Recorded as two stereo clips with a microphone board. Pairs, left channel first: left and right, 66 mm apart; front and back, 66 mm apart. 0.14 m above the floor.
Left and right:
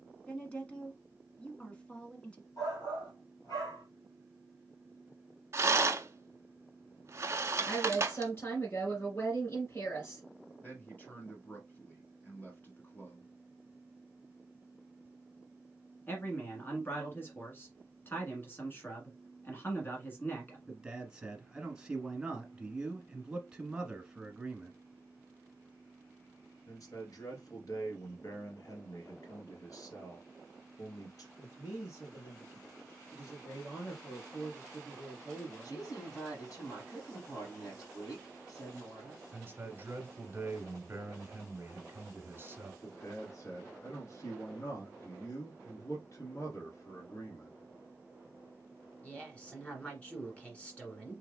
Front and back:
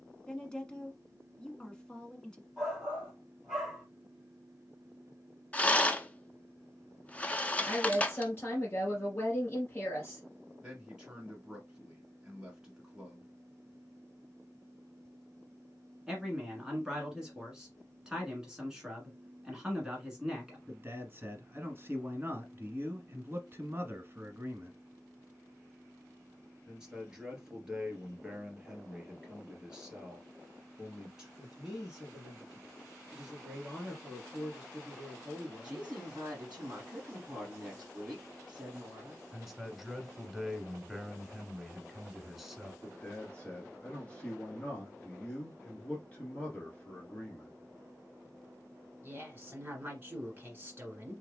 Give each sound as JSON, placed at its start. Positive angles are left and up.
{"t": 0.3, "sound": "a woman speaking", "azimuth_deg": 50, "distance_m": 1.1}
{"t": 2.6, "sound": "a shout", "azimuth_deg": 100, "distance_m": 3.5}
{"t": 5.5, "sound": "a rattle", "azimuth_deg": -65, "distance_m": 0.5}
{"t": 7.6, "sound": "a woman speaking", "azimuth_deg": 50, "distance_m": 2.5}
{"t": 10.6, "sound": "a man speaking", "azimuth_deg": 115, "distance_m": 1.6}
{"t": 16.1, "sound": "a man speaking", "azimuth_deg": 110, "distance_m": 1.5}
{"t": 20.7, "sound": "a man speaking", "azimuth_deg": -160, "distance_m": 1.2}
{"t": 26.7, "sound": "a man speaking", "azimuth_deg": 105, "distance_m": 2.0}
{"t": 31.4, "sound": "a man speaking", "azimuth_deg": 105, "distance_m": 2.5}
{"t": 35.6, "sound": "a woman speaking", "azimuth_deg": 105, "distance_m": 3.5}
{"t": 39.3, "sound": "a man speaking", "azimuth_deg": -95, "distance_m": 1.1}
{"t": 42.8, "sound": "a man speaking", "azimuth_deg": 65, "distance_m": 1.7}
{"t": 49.0, "sound": "a woman speaking", "azimuth_deg": 145, "distance_m": 1.7}